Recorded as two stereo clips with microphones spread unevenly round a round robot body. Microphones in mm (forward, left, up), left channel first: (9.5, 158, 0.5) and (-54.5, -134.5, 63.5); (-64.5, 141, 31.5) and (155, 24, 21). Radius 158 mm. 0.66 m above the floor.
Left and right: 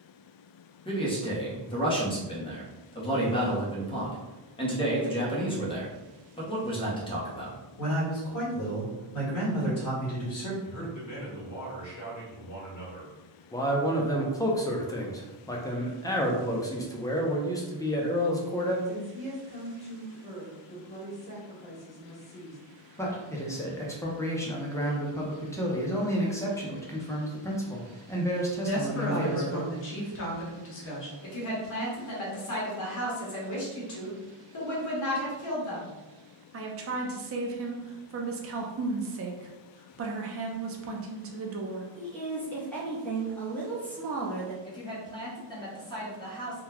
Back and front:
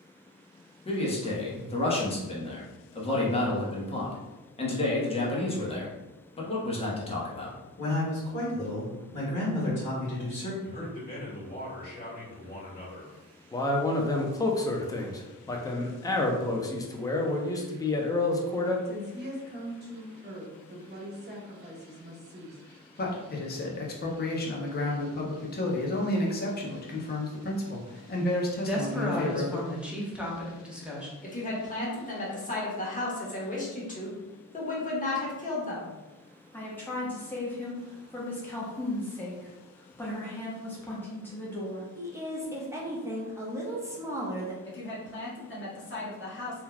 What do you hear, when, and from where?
0.8 s a man speaking: 105° left, 1.0 m
7.8 s a man speaking: 105° left, 1.6 m
10.6 s a man speaking: 100° left, 1.8 m
13.5 s a man speaking: 90° left, 0.5 m
18.9 s a woman speaking: 15° left, 1.4 m
23.0 s a man speaking: 135° left, 0.8 m
28.6 s a woman speaking: 55° left, 1.1 m
31.2 s a woman speaking: 90° left, 1.5 m
36.5 s a woman speaking: 125° right, 0.7 m
42.0 s a woman speaking: 30° left, 0.9 m
44.6 s a woman speaking: 135° left, 1.4 m